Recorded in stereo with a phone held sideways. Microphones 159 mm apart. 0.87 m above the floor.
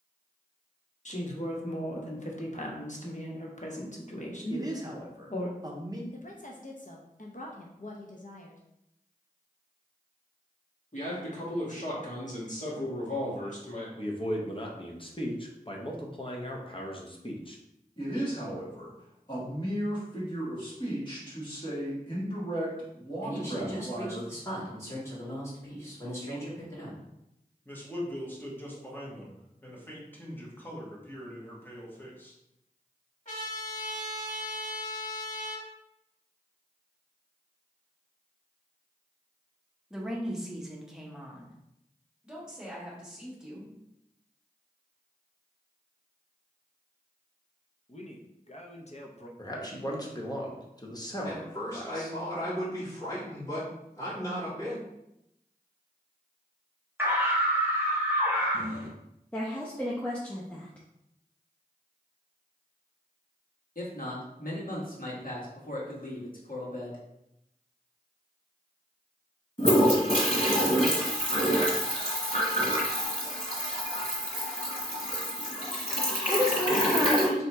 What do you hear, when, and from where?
1.1 s a woman speaking: 50° left (ahead or behind), 0.8 m
4.5 s a man speaking: 25° right (ahead or behind), 0.7 m
6.1 s a woman speaking: 55° left (ahead or behind), 0.5 m
10.9 s a man speaking: 55° left (ahead or behind), 1.5 m
14.0 s a man speaking: 35° left (ahead or behind), 0.6 m
18.0 s a man speaking: 30° left (ahead or behind), 1.9 m
23.2 s a man speaking: 20° left (ahead or behind), 2 m
27.6 s a man speaking: 15° left (ahead or behind), 1.1 m
33.2 s a trumpet: 55° left (ahead or behind), 1.3 m
39.9 s a woman speaking: centre (ahead or behind), 0.8 m
42.2 s a woman speaking: 5° right (ahead or behind), 1.5 m
47.9 s a man speaking: 45° left (ahead or behind), 0.6 m
49.4 s a man speaking: 25° left (ahead or behind), 0.8 m
51.2 s a man speaking: 20° left (ahead or behind), 2 m
57.0 s a scream: 15° right (ahead or behind), 1.0 m
59.3 s a woman speaking: 10° left (ahead or behind), 0.6 m
63.8 s a man speaking: 65° left (ahead or behind), 1.5 m
69.6 s a toilet flushing: 50° left (ahead or behind), 1.4 m
76.3 s a woman speaking: centre (ahead or behind), 1.9 m